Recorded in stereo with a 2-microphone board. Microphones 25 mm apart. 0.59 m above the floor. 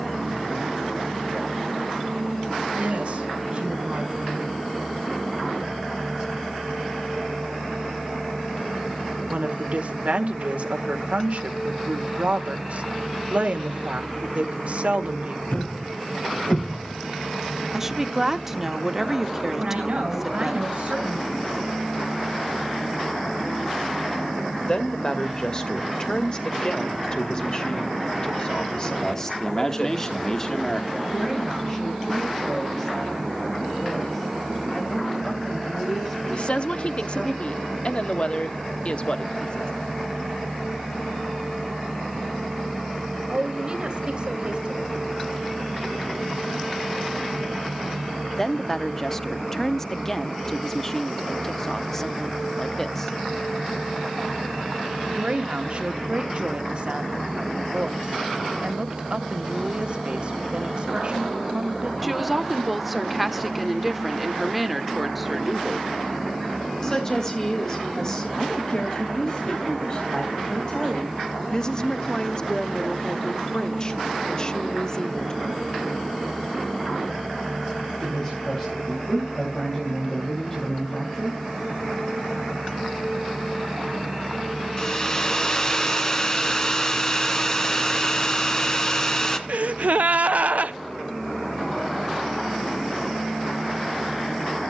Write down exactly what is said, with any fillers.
One of the disadvantages of her friendship with Ruth Roberts lay in the fact that they could seldom be acquainted. I should be glad to know whatever you care to tell me, said Betty. Then the battered jester turns again to his machine to solve his Thus, the imagination of ancient America. He says what he thinks it will be, and then the weather is what it is. Oh, you need not speak so hastily. Then the battered jester turns again to his machine and ticks off something like this. The greyhound showed great joy at the sound of her voice, and looked up in Julia's face with an expression of confidence. She was often both sarcastic and indifferent in her manner towards Sir Newbold. Such as he is, he has... I don't care if he do speak English, I can tell you. Missus McLean's grandmother had been French, and she resembled her. She has suppressed the beef root by granting longevity to the manufacturer.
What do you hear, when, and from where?
2.7 s a woman speaking: 40° right (ahead or behind), 5.5 m
9.3 s a woman speaking: 60° right (ahead or behind), 1.6 m
15.5 s a thud: 75° left (ahead or behind), 2.5 m
17.7 s a woman speaking: 15° right (ahead or behind), 1.0 m
19.6 s a woman speaking: 40° right (ahead or behind), 9.5 m
24.6 s a woman speaking: 35° left (ahead or behind), 2 m
29.0 s a man speaking: 20° left (ahead or behind), 1.6 m
31.0 s a woman speaking: 20° left (ahead or behind), 8.5 m
36.3 s a woman speaking: 45° left (ahead or behind), 0.9 m
43.3 s a woman speaking: 35° right (ahead or behind), 3 m
48.3 s a woman speaking: 15° left (ahead or behind), 0.8 m
55.1 s a woman speaking: 40° right (ahead or behind), 1.2 m
62.0 s a woman speaking: centre (ahead or behind), 1.4 m
66.8 s a woman speaking: 30° left (ahead or behind), 4 m
68.4 s a woman speaking: 35° left (ahead or behind), 3 m
71.5 s a woman speaking: 30° left (ahead or behind), 0.6 m
78.0 s a man speaking: 25° left (ahead or behind), 8 m
84.8 s a hair dryer: 30° left (ahead or behind), 2 m
89.5 s a gasp: 75° right (ahead or behind), 0.6 m